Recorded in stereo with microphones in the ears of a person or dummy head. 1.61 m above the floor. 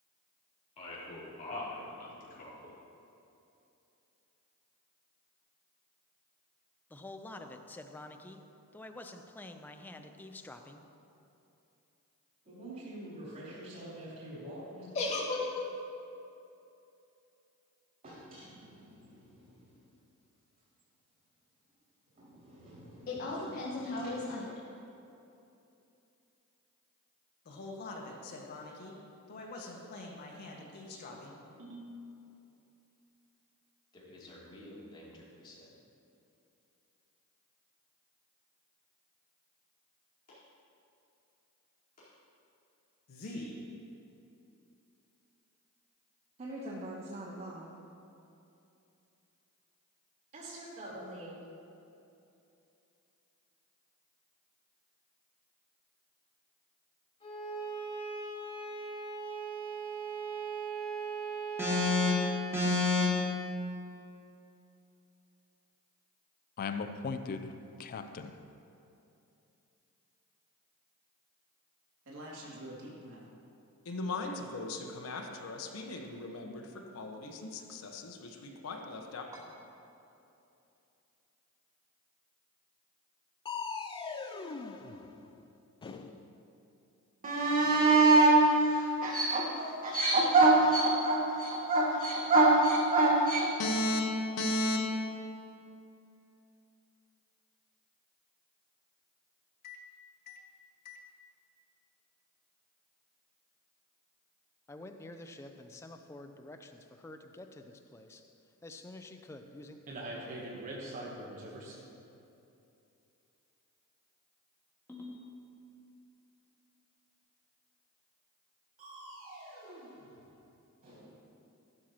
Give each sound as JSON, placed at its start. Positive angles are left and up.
{"t": 0.8, "sound": "a man speaking", "side_deg": 35, "distance_m": 4.0}
{"t": 6.9, "sound": "a man speaking", "side_deg": 10, "distance_m": 0.7}
{"t": 12.4, "sound": "a man speaking", "side_deg": -40, "distance_m": 4.5}
{"t": 14.9, "sound": "a giggle", "side_deg": 35, "distance_m": 1.7}
{"t": 18.0, "sound": "a drawer", "side_deg": -45, "distance_m": 4.0}
{"t": 23.1, "sound": "a woman speaking", "side_deg": 55, "distance_m": 1.6}
{"t": 27.4, "sound": "a man speaking", "side_deg": 55, "distance_m": 1.8}
{"t": 31.6, "sound": "a ringtone", "side_deg": -75, "distance_m": 2.5}
{"t": 33.9, "sound": "a man speaking", "side_deg": 25, "distance_m": 3.0}
{"t": 40.3, "sound": "chopping", "side_deg": 45, "distance_m": 4.5}
{"t": 43.1, "sound": "a man speaking", "side_deg": 50, "distance_m": 1.3}
{"t": 46.4, "sound": "a woman speaking", "side_deg": -40, "distance_m": 1.2}
{"t": 50.3, "sound": "a woman speaking", "side_deg": -45, "distance_m": 4.0}
{"t": 57.2, "sound": "a violin", "side_deg": 35, "distance_m": 4.5}
{"t": 61.6, "sound": "an alarm", "side_deg": -10, "distance_m": 2.5}
{"t": 66.6, "sound": "a man speaking", "side_deg": 50, "distance_m": 0.7}
{"t": 72.0, "sound": "a man speaking", "side_deg": -75, "distance_m": 3.0}
{"t": 73.8, "sound": "a man speaking", "side_deg": 80, "distance_m": 1.4}
{"t": 79.3, "sound": "a clink", "side_deg": -20, "distance_m": 4.0}
{"t": 83.5, "sound": "crushing", "side_deg": 25, "distance_m": 0.5}
{"t": 87.2, "sound": "a shout", "side_deg": -40, "distance_m": 1.7}
{"t": 93.6, "sound": "an alarm", "side_deg": 70, "distance_m": 1.1}
{"t": 99.6, "sound": "a microwave", "side_deg": 50, "distance_m": 0.8}
{"t": 104.7, "sound": "a man speaking", "side_deg": 15, "distance_m": 0.7}
{"t": 109.9, "sound": "a man speaking", "side_deg": -45, "distance_m": 1.3}
{"t": 114.9, "sound": "a ringtone", "side_deg": 10, "distance_m": 2.0}
{"t": 118.8, "sound": "crushing", "side_deg": -45, "distance_m": 3.5}